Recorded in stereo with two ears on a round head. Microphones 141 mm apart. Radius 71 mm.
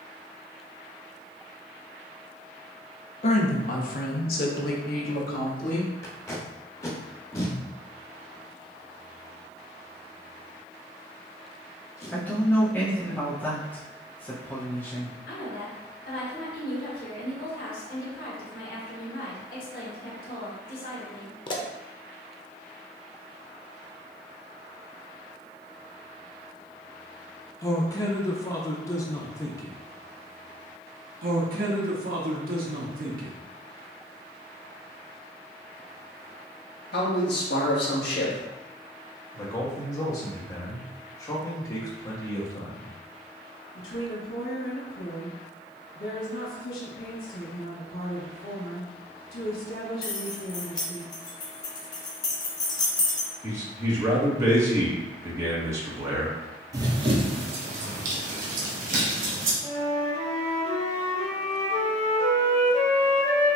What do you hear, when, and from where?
3.2 s a woman speaking: 40° left (ahead or behind), 0.9 m; by 5.9 s 50° left (ahead or behind), 1.5 m
6.0 s tape being pulled: 15° left (ahead or behind), 0.8 m
12.1 s a man speaking: 10° left (ahead or behind), 1.0 m
15.3 s a woman speaking: 55° left (ahead or behind), 1.8 m
21.5 s a pop: 30° left (ahead or behind), 0.6 m
27.6 s a man speaking: 20° left (ahead or behind), 0.7 m
31.2 s a man speaking: 60° right (ahead or behind), 1.3 m
36.9 s a man speaking: 70° left (ahead or behind), 1.5 m
39.3 s a man speaking: 25° left (ahead or behind), 1.2 m
43.8 s a woman speaking: 65° left (ahead or behind), 1.3 m
50.0 s keys jangling: 25° left (ahead or behind), 1.1 m
53.4 s a man speaking: 20° right (ahead or behind), 1.4 m
56.7 s running footsteps: 25° right (ahead or behind), 0.9 m; by 59.5 s 60° right (ahead or behind), 2.5 m
59.6 s a flute: 40° left (ahead or behind), 1.5 m